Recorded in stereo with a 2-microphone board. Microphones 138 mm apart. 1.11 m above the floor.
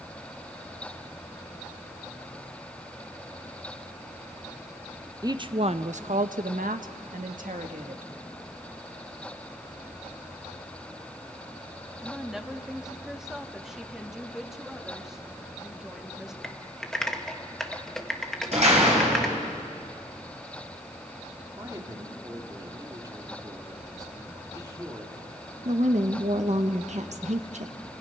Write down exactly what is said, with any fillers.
Each one was called to the mat and interrogated. Emma never thinks of herself if she can do good to others, rejoined Mister The women wore long-haired caps and handkerchiefs.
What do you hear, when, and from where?
5.2 s a woman speaking: 25° right (ahead or behind), 0.8 m; by 8.1 s 70° right (ahead or behind), 2 m
12.0 s a woman speaking: 5° right (ahead or behind), 1.7 m
16.4 s typing on a keyboard: 5° left (ahead or behind), 1.4 m
18.5 s a door slam: 55° right (ahead or behind), 5 m
21.6 s a man speaking: 25° right (ahead or behind), 3 m
25.6 s a woman speaking: 55° right (ahead or behind), 1.2 m